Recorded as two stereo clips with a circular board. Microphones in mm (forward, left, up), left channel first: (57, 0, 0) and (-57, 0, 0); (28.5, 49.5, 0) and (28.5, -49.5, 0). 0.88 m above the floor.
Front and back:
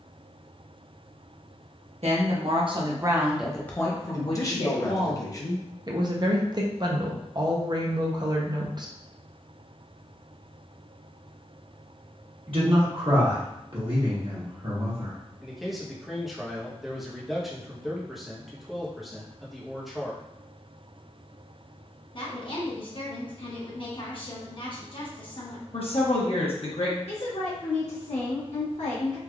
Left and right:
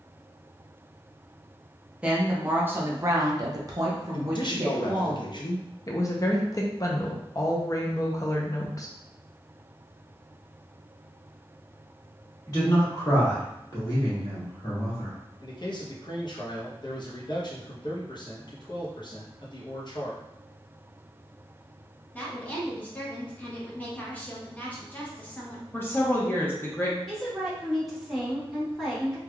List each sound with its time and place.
2.0 s a woman speaking: 170° right, 0.9 m; by 5.1 s 25° right, 1.1 m
4.1 s a man speaking: 55° left, 0.5 m
5.9 s a woman speaking: 135° left, 0.5 m
12.5 s a man speaking: 140° left, 1.3 m
15.4 s a man speaking: 90° left, 0.7 m
22.1 s a woman speaking: 20° left, 0.9 m
25.7 s a woman speaking: 25° left, 0.8 m
27.1 s a woman speaking: straight ahead, 1.0 m